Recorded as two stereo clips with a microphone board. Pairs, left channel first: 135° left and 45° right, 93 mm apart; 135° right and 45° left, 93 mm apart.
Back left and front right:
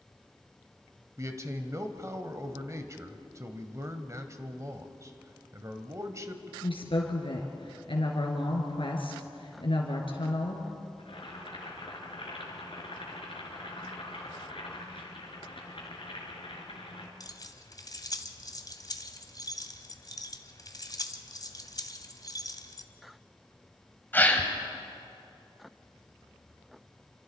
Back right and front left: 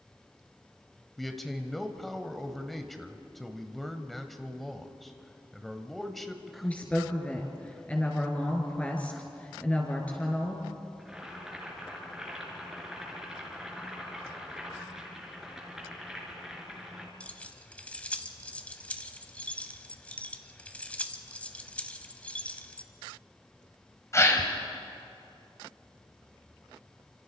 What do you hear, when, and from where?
1.2 s a man speaking: 50° right, 1.4 m
6.6 s a woman speaking: 150° left, 3.5 m
11.0 s boiling: 130° left, 3.5 m
17.2 s keys jangling: 155° left, 1.3 m
24.1 s a gasp: 170° right, 1.9 m